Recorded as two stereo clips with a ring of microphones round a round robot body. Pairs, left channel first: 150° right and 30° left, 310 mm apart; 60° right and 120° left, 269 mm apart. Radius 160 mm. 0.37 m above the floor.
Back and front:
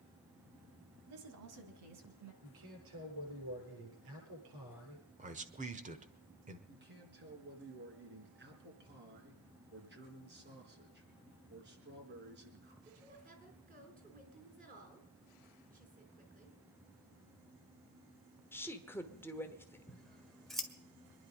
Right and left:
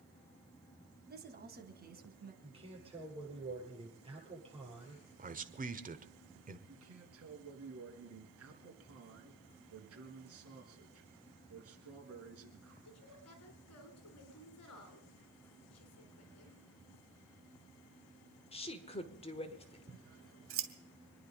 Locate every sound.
1.1 s a woman speaking: 70° left, 2 m; by 2.3 s 65° left, 4 m
2.4 s a man speaking: 50° left, 9 m
5.2 s a man speaking: 80° left, 1.4 m
6.7 s a man speaking: 85° left, 4.5 m
12.8 s a woman speaking: 35° right, 4.5 m
18.5 s a woman speaking: 80° right, 1.3 m
19.9 s scissors: 120° left, 1.5 m